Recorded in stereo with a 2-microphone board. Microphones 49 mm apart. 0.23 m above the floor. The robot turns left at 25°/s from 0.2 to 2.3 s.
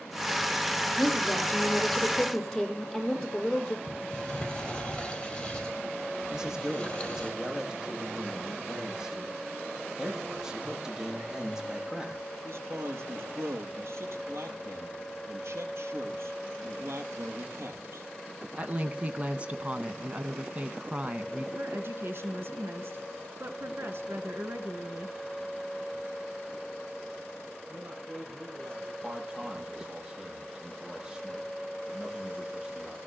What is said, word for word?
Io mi piace rimanere fresche tutte è molto favoloso. This is good as a reality T V movie ends. Therefore, she hoped the game ends by crack. This forest is grown by six blackberry and checked shorts and blackberry cups. At length he glanced upon it and uttered a faint cry of relief. Her education was commenced, but progressed rather irregularly. Five times this whole series seemed to like smoke, but nothing ever pushed the out.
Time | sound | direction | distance
1.0 | a woman speaking | 45° left | 6 m
3.9 | a sliding door | 20° left (ahead or behind) | 5.5 m
6.3 | a man speaking | 10° right (ahead or behind) | 8.5 m
12.4 | a man speaking | 65° right (ahead or behind) | 5 m
18.6 | a woman speaking | 25° right (ahead or behind) | 2 m
21.6 | a woman speaking | 50° right (ahead or behind) | 3 m
27.7 | a man speaking | 50° right (ahead or behind) | 9 m
29.0 | a man speaking | 10° right (ahead or behind) | 8.5 m